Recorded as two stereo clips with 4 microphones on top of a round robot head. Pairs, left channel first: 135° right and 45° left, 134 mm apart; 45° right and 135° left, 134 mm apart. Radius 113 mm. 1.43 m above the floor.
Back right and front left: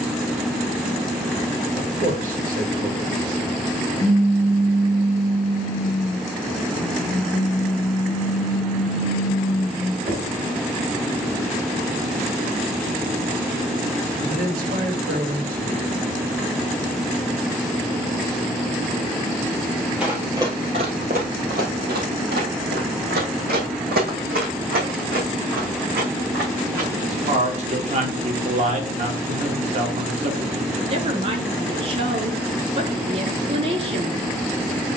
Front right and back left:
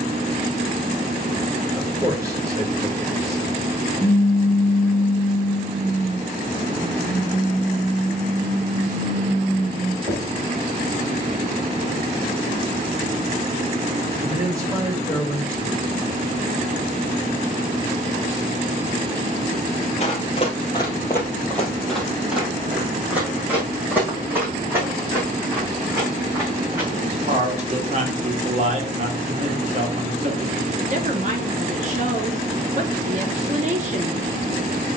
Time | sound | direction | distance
1.8 | a man speaking | 65° left | 3 m
4.0 | a pop | 155° right | 1.9 m
10.1 | writing | 65° left | 6 m
14.2 | a man speaking | 65° left | 5 m
20.0 | running footsteps | 35° right | 1.5 m
26.9 | a man speaking | 85° left | 2.5 m
30.9 | a woman speaking | 95° left | 4 m